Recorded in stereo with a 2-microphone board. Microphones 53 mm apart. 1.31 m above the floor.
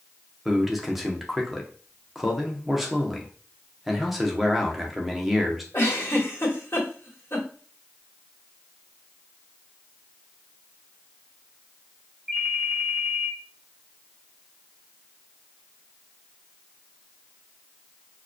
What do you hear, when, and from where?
0.5 s a man speaking: 5° right (ahead or behind), 0.9 m
5.7 s a giggle: 50° left (ahead or behind), 1.5 m
12.3 s a ringtone: 5° right (ahead or behind), 1.2 m